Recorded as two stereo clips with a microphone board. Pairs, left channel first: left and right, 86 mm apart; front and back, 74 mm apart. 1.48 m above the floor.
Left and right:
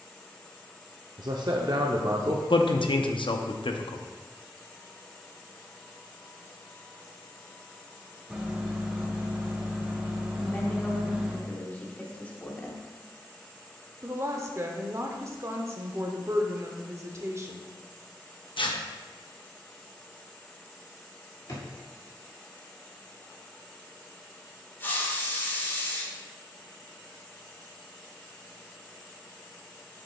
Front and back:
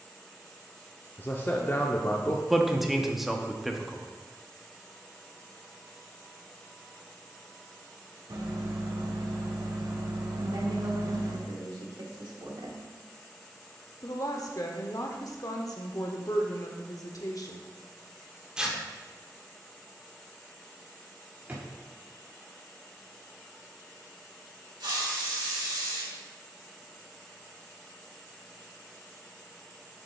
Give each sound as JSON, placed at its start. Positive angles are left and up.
{"t": 1.2, "sound": "a man speaking", "azimuth_deg": -60, "distance_m": 0.6}
{"t": 2.5, "sound": "a man speaking", "azimuth_deg": 95, "distance_m": 0.7}
{"t": 8.3, "sound": "a microwave", "azimuth_deg": -165, "distance_m": 1.1}
{"t": 10.4, "sound": "a woman speaking", "azimuth_deg": 165, "distance_m": 1.2}
{"t": 14.0, "sound": "a woman speaking", "azimuth_deg": -35, "distance_m": 0.7}
{"t": 18.6, "sound": "tearing paper", "azimuth_deg": 100, "distance_m": 0.7}
{"t": 21.5, "sound": "a drawer", "azimuth_deg": 120, "distance_m": 1.9}
{"t": 24.8, "sound": "a hiss", "azimuth_deg": 155, "distance_m": 1.5}